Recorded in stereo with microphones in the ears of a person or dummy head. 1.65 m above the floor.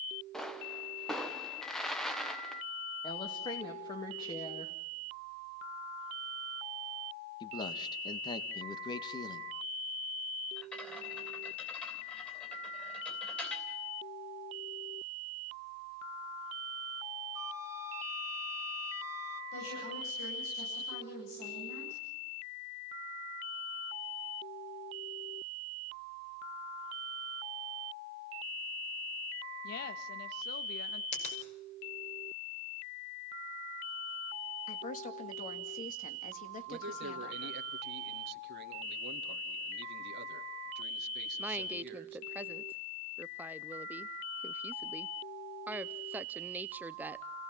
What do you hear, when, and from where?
0.3 s a pop: centre (ahead or behind), 1.3 m
3.0 s a woman speaking: 20° left (ahead or behind), 2 m
7.4 s a man speaking: 30° left (ahead or behind), 1.7 m
10.6 s a rattle: 5° left (ahead or behind), 3 m
17.4 s a flute: 20° right (ahead or behind), 1.0 m
19.5 s a woman speaking: 80° left, 9.5 m
29.6 s a woman speaking: 55° left (ahead or behind), 1.5 m
31.1 s a finger snap: 45° left (ahead or behind), 6 m
34.7 s a woman speaking: 45° left (ahead or behind), 2 m
36.7 s a man speaking: 55° right (ahead or behind), 1.6 m
41.4 s a woman speaking: 10° right (ahead or behind), 0.6 m